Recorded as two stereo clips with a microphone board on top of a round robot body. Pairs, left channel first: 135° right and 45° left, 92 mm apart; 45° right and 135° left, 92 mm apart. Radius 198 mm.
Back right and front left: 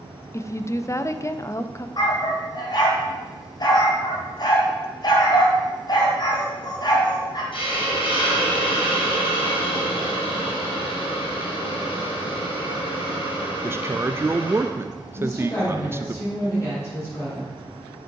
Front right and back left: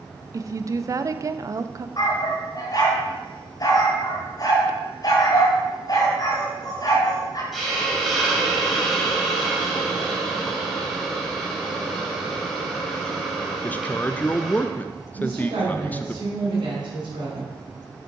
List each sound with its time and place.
0.3 s a woman speaking: 175° left, 0.7 m
2.0 s a dog barking: 90° right, 1.7 m
7.5 s a hiss: 140° right, 3 m
13.6 s a man speaking: 10° left, 0.6 m
15.2 s a woman speaking: 165° left, 3 m